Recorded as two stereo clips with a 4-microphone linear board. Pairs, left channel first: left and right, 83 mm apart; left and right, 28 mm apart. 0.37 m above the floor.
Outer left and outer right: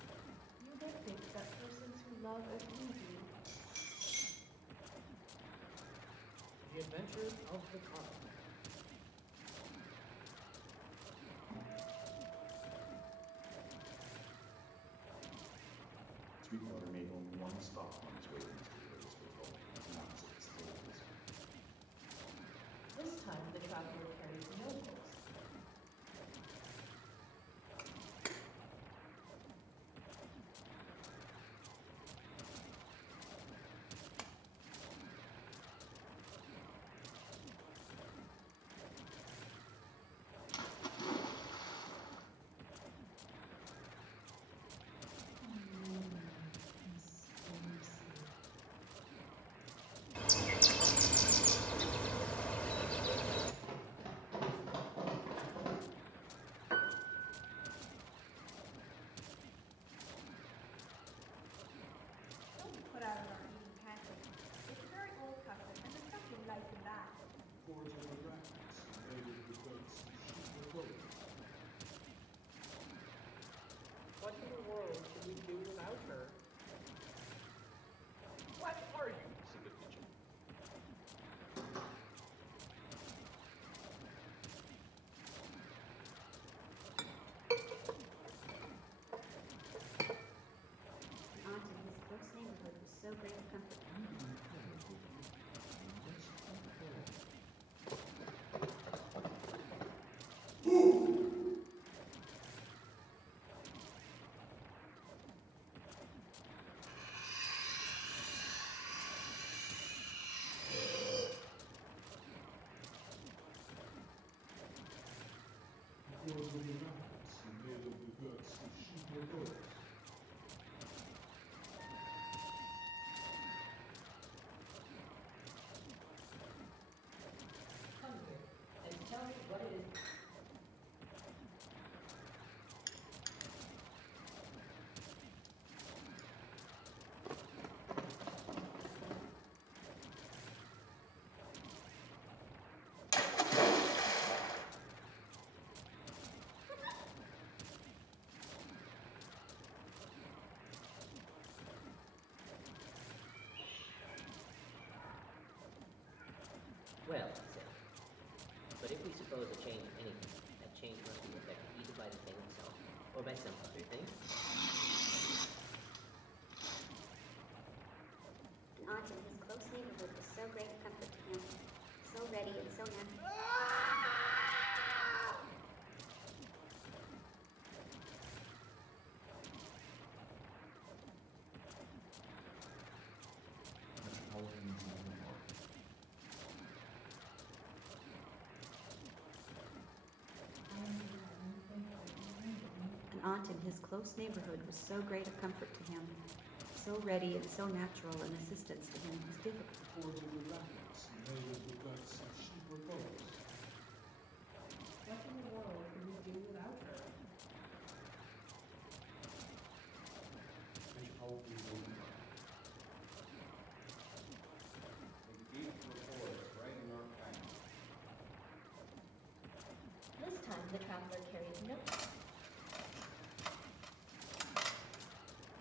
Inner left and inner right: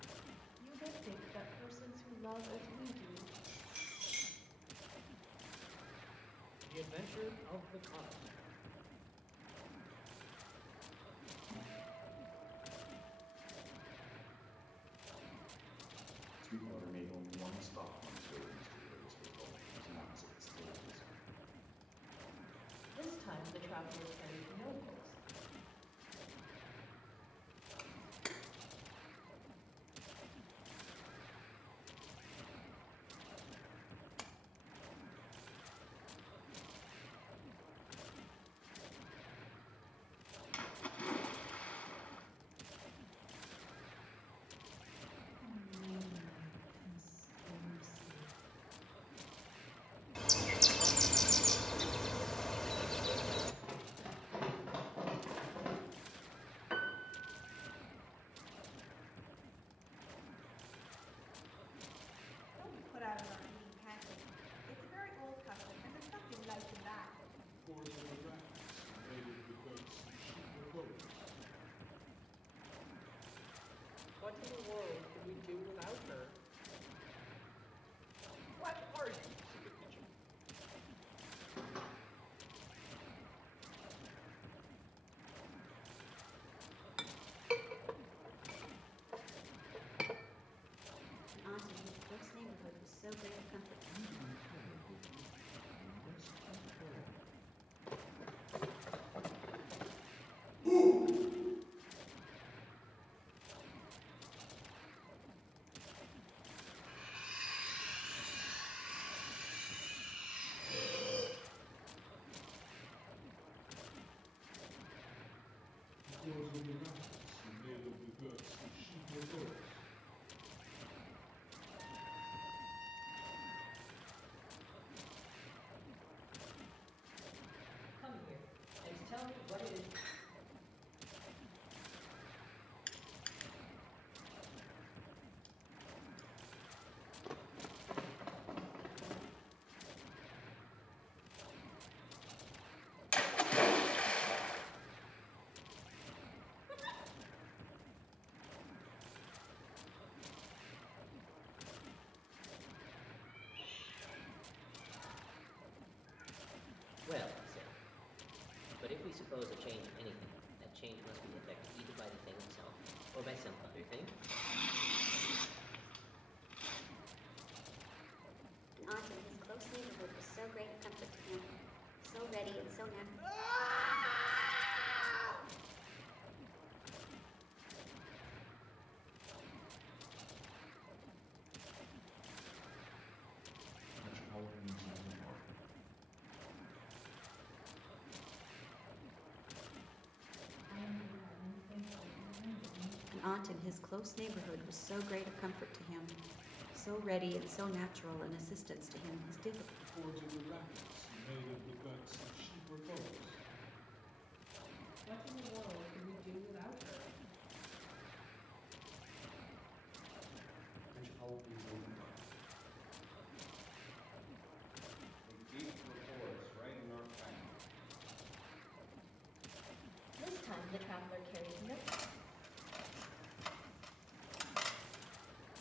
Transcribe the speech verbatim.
You don't think that persons who love openly do? The Adventures of the Comet. Sweetwater made only one stop on his way to Mister Gray's hotel to announce its delays. This time the traveler carried no books. Midnight Conspiracy. Don't be put out on our eating pancakes. It's a very old custom, and there's nothing nice in that. Of course, it's a practice made of the guts of sheep or goats. What in the world could we do without her? What are you, Elizabeth Mitchell? An aunt in this close neighborhood was so great a comfort. You didn't call, did you? You must be calling. The cords of the rapids are made of the guts of sheep or goats. Come here and tell me what it is. Well, he said, but if we suppose a change in anything, that change must be effected either by the thing itself or by some other thing. An aunt in his close neighborhood was so great a comfort to him, so ready and so natural. Metropolitan Museum of Art. I am glad and thankful you remembered me. An aunt in his close neighborhood was so great a comfort to him, so ready and so natural an assistance to him in his difficulties. The cords of the rapids are made of the guts of sheep or goats. What in the world could we do without her? Metropolitan Museum of Art. A gate before us, right in our path. This time the traveler carried no...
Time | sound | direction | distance
0.6 | a woman speaking | 40° right (ahead or behind) | 1.7 m
3.5 | keys jangling | 65° right (ahead or behind) | 6.5 m
6.7 | a man speaking | 35° right (ahead or behind) | 1.0 m
11.5 | a guitar | 45° right (ahead or behind) | 6.5 m
16.4 | a man speaking | 10° right (ahead or behind) | 3.5 m
22.9 | a woman speaking | 35° left (ahead or behind) | 2.5 m
27.8 | a camera shutter | 20° left (ahead or behind) | 1.3 m
34.2 | a splash | 10° right (ahead or behind) | 0.6 m
40.5 | a splash | 60° left (ahead or behind) | 0.8 m
45.4 | whispering | 60° right (ahead or behind) | 3.5 m
50.1 | a bird | 15° left (ahead or behind) | 0.6 m
53.6 | running footsteps | 85° right | 6 m
56.7 | a piano | 40° right (ahead or behind) | 1.4 m
62.6 | a woman speaking | 20° left (ahead or behind) | 2.5 m
67.5 | a man speaking | 45° right (ahead or behind) | 3.5 m
74.2 | a woman speaking | 20° left (ahead or behind) | 1.1 m
78.6 | a man speaking | centre (ahead or behind) | 1.3 m
81.6 | knocking | 45° right (ahead or behind) | 4.5 m
87.0 | a clink | 35° right (ahead or behind) | 0.5 m
91.3 | a woman speaking | 20° right (ahead or behind) | 1.2 m
93.9 | a man speaking | 5° left (ahead or behind) | 3.5 m
97.9 | running footsteps | 70° left (ahead or behind) | 0.8 m
100.7 | a shout | 5° right (ahead or behind) | 1.1 m
106.9 | cutlery clinking | 45° right (ahead or behind) | 3.5 m
110.7 | breathing | 65° left (ahead or behind) | 2 m
116.1 | a man speaking | 50° right (ahead or behind) | 7 m
121.8 | a trumpet | 40° right (ahead or behind) | 2.5 m
128.0 | a woman speaking | 75° right (ahead or behind) | 6.5 m
129.9 | a clink | 70° right (ahead or behind) | 2.5 m
132.9 | crushing | 55° left (ahead or behind) | 0.8 m
137.2 | running footsteps | 15° right (ahead or behind) | 0.8 m
143.1 | a splash | 50° left (ahead or behind) | 1.3 m
146.7 | a giggle | 35° right (ahead or behind) | 1.3 m
153.3 | a cat meowing | 25° left (ahead or behind) | 1.7 m
157.1 | a man speaking | 20° right (ahead or behind) | 0.9 m
163.9 | tearing paper | 50° left (ahead or behind) | 0.6 m
168.8 | a woman speaking | 25° left (ahead or behind) | 1.1 m
173.2 | a scream | 20° left (ahead or behind) | 0.9 m
178.2 | tearing paper | 5° right (ahead or behind) | 2.5 m
184.0 | a man speaking | 45° right (ahead or behind) | 2 m
190.7 | a woman speaking | 70° right (ahead or behind) | 3.5 m
193.1 | a woman speaking | 20° right (ahead or behind) | 0.8 m
199.8 | a man speaking | 50° right (ahead or behind) | 1.8 m
205.1 | a woman speaking | 35° right (ahead or behind) | 4.5 m
210.9 | a man speaking | 30° right (ahead or behind) | 1.9 m
215.3 | a man speaking | 20° left (ahead or behind) | 2.5 m
220.2 | a woman speaking | 20° left (ahead or behind) | 1.4 m
221.9 | cutlery clinking | 5° right (ahead or behind) | 1.0 m